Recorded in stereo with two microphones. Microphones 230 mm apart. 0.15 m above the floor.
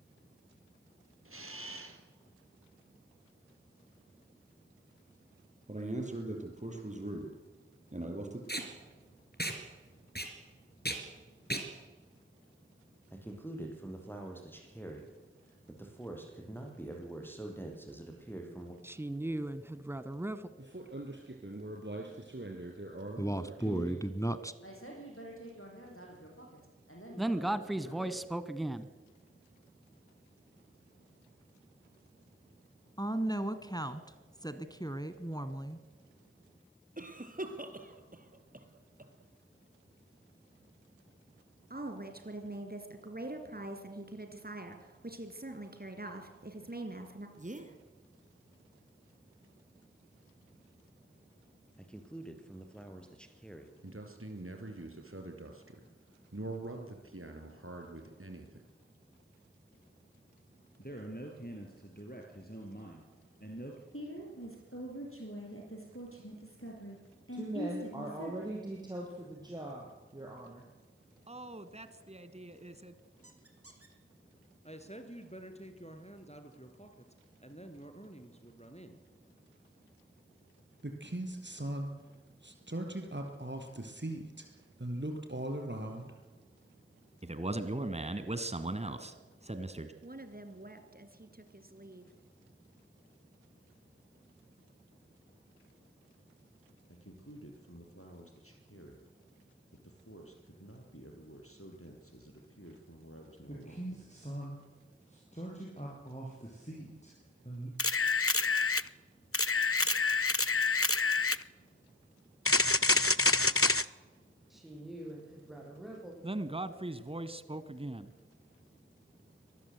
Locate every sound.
1.2 s a camera shutter: 65° right (ahead or behind), 3 m
5.7 s a man speaking: 30° right (ahead or behind), 4.5 m
8.5 s tape being pulled: 45° left (ahead or behind), 3 m
13.1 s a man speaking: 10° left (ahead or behind), 5.5 m
18.8 s a woman speaking: 10° right (ahead or behind), 1.0 m
20.6 s a man speaking: 50° right (ahead or behind), 3 m
23.2 s a man speaking: 15° left (ahead or behind), 1.1 m
24.6 s a woman speaking: 65° left (ahead or behind), 8 m
27.2 s a man speaking: centre (ahead or behind), 1.1 m
33.0 s a woman speaking: 15° left (ahead or behind), 1.3 m
37.0 s a cough: 35° right (ahead or behind), 3.5 m
41.7 s a woman speaking: 40° right (ahead or behind), 2.5 m
47.4 s a man speaking: 35° right (ahead or behind), 2 m
51.8 s a man speaking: 5° left (ahead or behind), 3 m
53.8 s a man speaking: 65° right (ahead or behind), 3.5 m
60.8 s a man speaking: 45° left (ahead or behind), 3 m
63.9 s a woman speaking: 65° left (ahead or behind), 4.5 m
67.3 s a woman speaking: 20° right (ahead or behind), 4.5 m
71.3 s a woman speaking: 30° right (ahead or behind), 1.4 m
73.2 s a squeak: 80° right, 3 m
74.7 s a woman speaking: 30° left (ahead or behind), 2.5 m
80.8 s a man speaking: 50° right (ahead or behind), 4 m
87.2 s a man speaking: 30° right (ahead or behind), 1.4 m
90.0 s a woman speaking: 40° right (ahead or behind), 2.5 m
96.9 s a man speaking: 75° left (ahead or behind), 4 m
103.5 s a man speaking: 30° left (ahead or behind), 5 m
107.8 s a camera shutter: 70° left (ahead or behind), 0.6 m
114.5 s a woman speaking: centre (ahead or behind), 8 m
116.2 s a man speaking: 25° right (ahead or behind), 1.1 m